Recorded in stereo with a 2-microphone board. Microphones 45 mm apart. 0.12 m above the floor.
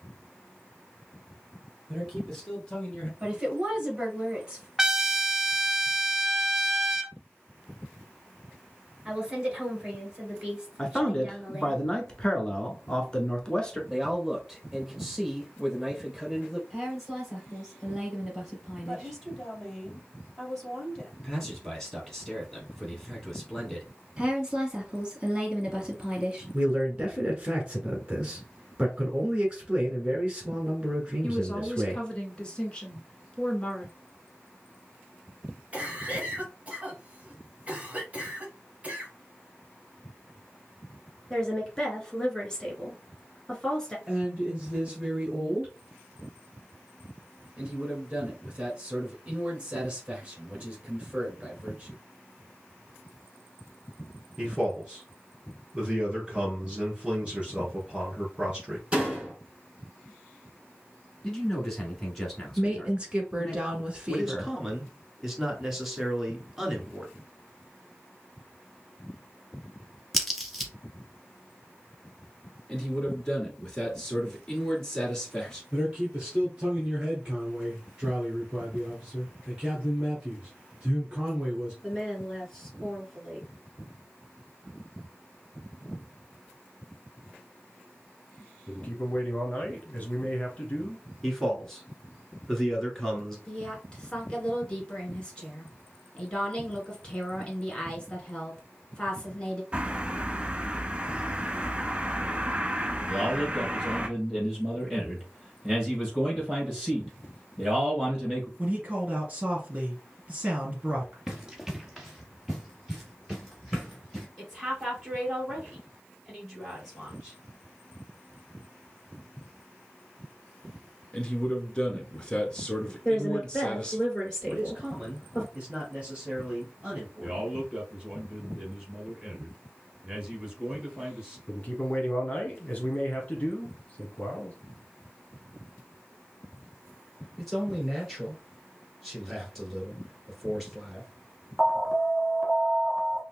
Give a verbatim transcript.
Better keep a still tongue in your head. But if it was a burglar, it's... I will send it home for you, said the beast. I found it the by the ninth parallel off the northwestern. They all looked and could see where the knife had cut into the... Pare and slice apples and lay them in the buttered pie dish. But Mister Dalmain, I was warned. Passers-by stopped to stare at them, for the effect was splendid. Pare and slice apples and lay them in a buttered pie dish. We learned definite facts about this, but could only explain a very small number of dreams in this way. He was always coveting distinction. Poor Murray. There's a Macbeth livery stable. A Falstaff. And is this very old? And he would have done it with that sort of inward satisfaction which is conferred by virtue. He falls, but the other comes and flings herself upon her prostrate. Did you notice anything just now? Mate and skipper Mate. down with fever. What is common is not necessarily unimportant. And he would have done it with that sort of inward satisfaction. Better keep a still tongue in your head, Conway, dryly replied the officer, and Captain Matthews, to whom Conway was... The man laughed scornfully. Didn't keep him waiting all night, as we may have to do. He falls, but the other comes. The act sunk a little deeper in his chair. A dawning look of terror in the eyes that held, fascinated... All looked up as Edmund and his mother entered, and as he was going to find a seat, they all wanted to make... When he called out softly, the sound broke. It's half after eight already, and he drew out his watch. And he would have done it with that sort of There's inward satisfaction. livery stable. What is common is not necessarily unimportant. They all looked up as Edmund and his mother entered. As he was going to find a... Didn't keep him waiting all night, as we may have to do, said Quarles. It's only natural. She laughed a little, a forced laugh.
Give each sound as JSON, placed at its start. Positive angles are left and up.
{"t": 1.9, "sound": "a man speaking", "side_deg": 0, "distance_m": 2.0}
{"t": 3.2, "sound": "a woman speaking", "side_deg": -15, "distance_m": 2.5}
{"t": 4.8, "sound": "a trumpet", "side_deg": -5, "distance_m": 0.7}
{"t": 9.1, "sound": "a woman speaking", "side_deg": -15, "distance_m": 2.0}
{"t": 10.8, "sound": "a man speaking", "side_deg": 15, "distance_m": 1.1}
{"t": 13.9, "sound": "a man speaking", "side_deg": -10, "distance_m": 3.0}
{"t": 16.7, "sound": "a woman speaking", "side_deg": -5, "distance_m": 3.0}
{"t": 18.9, "sound": "a woman speaking", "side_deg": 0, "distance_m": 2.5}
{"t": 21.2, "sound": "a man speaking", "side_deg": 5, "distance_m": 2.5}
{"t": 24.2, "sound": "a woman speaking", "side_deg": -15, "distance_m": 1.9}
{"t": 26.5, "sound": "a man speaking", "side_deg": -20, "distance_m": 1.2}
{"t": 31.2, "sound": "a woman speaking", "side_deg": 20, "distance_m": 1.1}
{"t": 35.7, "sound": "a cough", "side_deg": -25, "distance_m": 1.4}
{"t": 41.3, "sound": "a woman speaking", "side_deg": 15, "distance_m": 1.6}
{"t": 44.1, "sound": "a woman speaking", "side_deg": -20, "distance_m": 2.0}
{"t": 47.6, "sound": "a man speaking", "side_deg": -20, "distance_m": 1.4}
{"t": 54.4, "sound": "a man speaking", "side_deg": -20, "distance_m": 3.0}
{"t": 58.9, "sound": "a door slam", "side_deg": -20, "distance_m": 3.0}
{"t": 61.2, "sound": "a man speaking", "side_deg": 5, "distance_m": 1.2}
{"t": 62.6, "sound": "a woman speaking", "side_deg": -20, "distance_m": 1.2}
{"t": 64.1, "sound": "a man speaking", "side_deg": -5, "distance_m": 1.3}
{"t": 70.1, "sound": "a crack", "side_deg": 0, "distance_m": 1.1}
{"t": 72.7, "sound": "a man speaking", "side_deg": 10, "distance_m": 1.8}
{"t": 75.7, "sound": "a man speaking", "side_deg": -15, "distance_m": 1.8}
{"t": 81.8, "sound": "a woman speaking", "side_deg": 5, "distance_m": 3.0}
{"t": 88.7, "sound": "a man speaking", "side_deg": 30, "distance_m": 1.4}
{"t": 91.2, "sound": "a man speaking", "side_deg": 10, "distance_m": 1.4}
{"t": 93.5, "sound": "a woman speaking", "side_deg": 20, "distance_m": 1.7}
{"t": 99.7, "sound": "a bird", "side_deg": -20, "distance_m": 0.6}
{"t": 103.1, "sound": "a man speaking", "side_deg": -10, "distance_m": 3.0}
{"t": 108.6, "sound": "a man speaking", "side_deg": -25, "distance_m": 1.6}
{"t": 111.3, "sound": "running footsteps", "side_deg": -10, "distance_m": 0.9}
{"t": 114.4, "sound": "a woman speaking", "side_deg": -5, "distance_m": 2.5}
{"t": 121.1, "sound": "a man speaking", "side_deg": 20, "distance_m": 1.2}
{"t": 123.0, "sound": "a woman speaking", "side_deg": 10, "distance_m": 2.0}
{"t": 124.5, "sound": "a man speaking", "side_deg": -25, "distance_m": 2.0}
{"t": 127.2, "sound": "a man speaking", "side_deg": -15, "distance_m": 2.0}
{"t": 131.5, "sound": "a man speaking", "side_deg": 30, "distance_m": 1.5}
{"t": 137.4, "sound": "a man speaking", "side_deg": 5, "distance_m": 2.0}
{"t": 141.6, "sound": "an alarm", "side_deg": -5, "distance_m": 1.1}